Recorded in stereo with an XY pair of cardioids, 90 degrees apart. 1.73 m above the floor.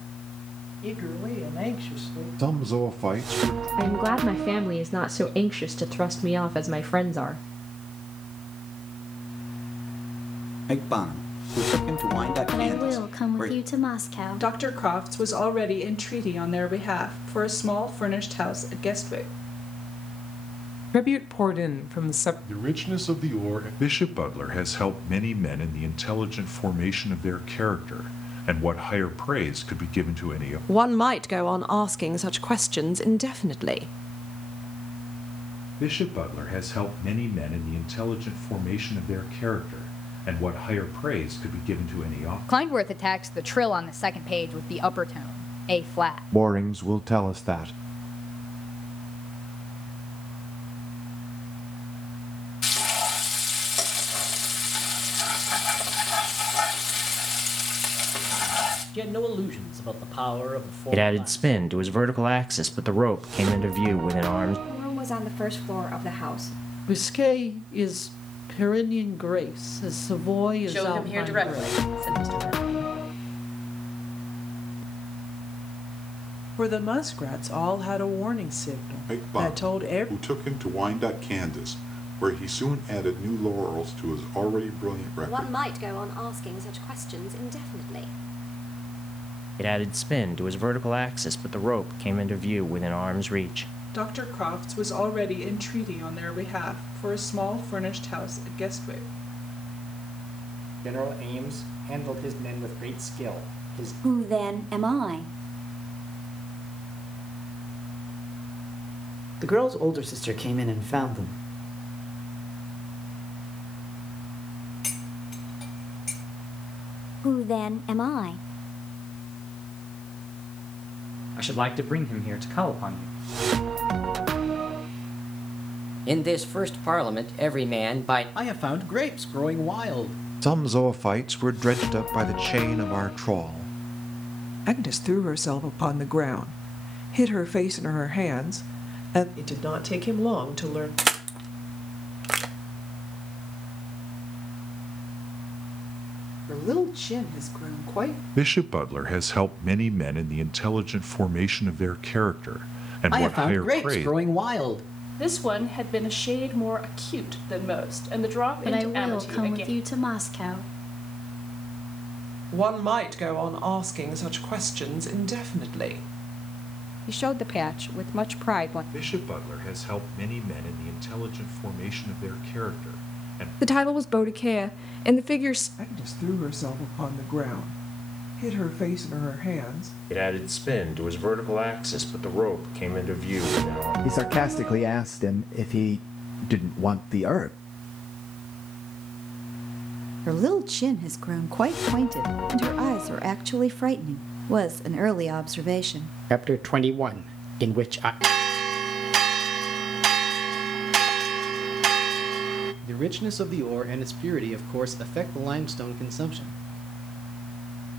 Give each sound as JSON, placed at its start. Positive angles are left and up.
{"t": 0.8, "sound": "a man speaking", "azimuth_deg": 35, "distance_m": 3.0}
{"t": 2.4, "sound": "a man speaking", "azimuth_deg": -40, "distance_m": 1.1}
{"t": 3.8, "sound": "a woman speaking", "azimuth_deg": -5, "distance_m": 0.8}
{"t": 10.7, "sound": "a man speaking", "azimuth_deg": 25, "distance_m": 1.5}
{"t": 12.5, "sound": "a woman speaking", "azimuth_deg": 70, "distance_m": 1.1}
{"t": 14.4, "sound": "a woman speaking", "azimuth_deg": 55, "distance_m": 2.5}
{"t": 20.9, "sound": "a woman speaking", "azimuth_deg": 60, "distance_m": 0.8}
{"t": 22.4, "sound": "a man speaking", "azimuth_deg": -20, "distance_m": 1.9}
{"t": 23.8, "sound": "a man speaking", "azimuth_deg": 45, "distance_m": 1.4}
{"t": 30.7, "sound": "a woman speaking", "azimuth_deg": 5, "distance_m": 0.5}
{"t": 35.8, "sound": "a man speaking", "azimuth_deg": 60, "distance_m": 1.4}
{"t": 42.5, "sound": "a woman speaking", "azimuth_deg": 40, "distance_m": 0.6}
{"t": 46.3, "sound": "a man speaking", "azimuth_deg": -10, "distance_m": 0.5}
{"t": 52.6, "sound": "frying", "azimuth_deg": 60, "distance_m": 2.5}
{"t": 58.9, "sound": "a man speaking", "azimuth_deg": 5, "distance_m": 2.0}
{"t": 60.9, "sound": "a man speaking", "azimuth_deg": -15, "distance_m": 0.8}
{"t": 64.7, "sound": "a woman speaking", "azimuth_deg": 30, "distance_m": 2.0}
{"t": 66.9, "sound": "a man speaking", "azimuth_deg": 50, "distance_m": 1.0}
{"t": 70.7, "sound": "a woman speaking", "azimuth_deg": 30, "distance_m": 3.5}
{"t": 76.6, "sound": "a woman speaking", "azimuth_deg": 35, "distance_m": 1.4}
{"t": 79.1, "sound": "a man speaking", "azimuth_deg": -15, "distance_m": 1.7}
{"t": 85.3, "sound": "a woman speaking", "azimuth_deg": 15, "distance_m": 2.0}
{"t": 89.6, "sound": "a man speaking", "azimuth_deg": 5, "distance_m": 0.7}
{"t": 93.9, "sound": "a woman speaking", "azimuth_deg": 45, "distance_m": 2.5}
{"t": 100.8, "sound": "a man speaking", "azimuth_deg": -45, "distance_m": 1.9}
{"t": 104.0, "sound": "a woman speaking", "azimuth_deg": -35, "distance_m": 1.6}
{"t": 109.4, "sound": "a man speaking", "azimuth_deg": -5, "distance_m": 2.0}
{"t": 114.8, "sound": "cutlery clinking", "azimuth_deg": 45, "distance_m": 3.0}
{"t": 117.2, "sound": "a woman speaking", "azimuth_deg": 60, "distance_m": 0.5}
{"t": 121.4, "sound": "a man speaking", "azimuth_deg": 30, "distance_m": 1.4}
{"t": 126.1, "sound": "a man speaking", "azimuth_deg": 0, "distance_m": 1.3}
{"t": 128.3, "sound": "a man speaking", "azimuth_deg": 40, "distance_m": 1.6}
{"t": 130.4, "sound": "a man speaking", "azimuth_deg": -10, "distance_m": 0.8}
{"t": 134.7, "sound": "a woman speaking", "azimuth_deg": 20, "distance_m": 0.9}
{"t": 139.4, "sound": "a woman speaking", "azimuth_deg": 5, "distance_m": 2.5}
{"t": 141.0, "sound": "crushing", "azimuth_deg": -30, "distance_m": 0.9}
{"t": 146.5, "sound": "a woman speaking", "azimuth_deg": 45, "distance_m": 3.0}
{"t": 148.4, "sound": "a man speaking", "azimuth_deg": -30, "distance_m": 0.6}
{"t": 153.1, "sound": "a man speaking", "azimuth_deg": 25, "distance_m": 1.8}
{"t": 155.2, "sound": "a woman speaking", "azimuth_deg": 15, "distance_m": 2.5}
{"t": 158.7, "sound": "a woman speaking", "azimuth_deg": 20, "distance_m": 1.7}
{"t": 162.5, "sound": "a woman speaking", "azimuth_deg": -60, "distance_m": 1.9}
{"t": 167.1, "sound": "a woman speaking", "azimuth_deg": 35, "distance_m": 0.9}
{"t": 168.9, "sound": "a man speaking", "azimuth_deg": 15, "distance_m": 2.5}
{"t": 173.6, "sound": "a woman speaking", "azimuth_deg": 20, "distance_m": 0.8}
{"t": 175.8, "sound": "a woman speaking", "azimuth_deg": 35, "distance_m": 1.5}
{"t": 180.1, "sound": "a man speaking", "azimuth_deg": 30, "distance_m": 2.5}
{"t": 184.0, "sound": "a man speaking", "azimuth_deg": 50, "distance_m": 0.5}
{"t": 190.3, "sound": "a woman speaking", "azimuth_deg": -55, "distance_m": 0.8}
{"t": 196.3, "sound": "a man speaking", "azimuth_deg": -55, "distance_m": 0.7}
{"t": 198.2, "sound": "a bell", "azimuth_deg": -60, "distance_m": 0.6}
{"t": 202.8, "sound": "a man speaking", "azimuth_deg": -60, "distance_m": 1.2}